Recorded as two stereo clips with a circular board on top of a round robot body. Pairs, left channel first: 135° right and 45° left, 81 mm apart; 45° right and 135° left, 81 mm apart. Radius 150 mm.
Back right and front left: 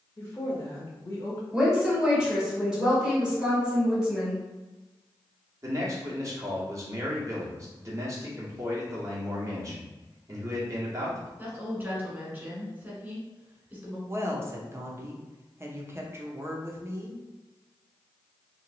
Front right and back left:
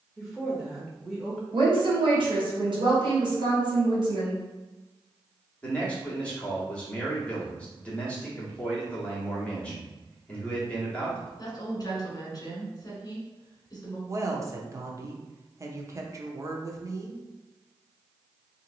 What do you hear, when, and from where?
0.2 s a woman speaking: 140° right, 1.3 m
1.5 s a woman speaking: 125° left, 2.0 m
5.6 s a man speaking: 25° left, 1.7 m
11.4 s a woman speaking: 15° right, 1.8 m
14.1 s a woman speaking: 95° left, 1.0 m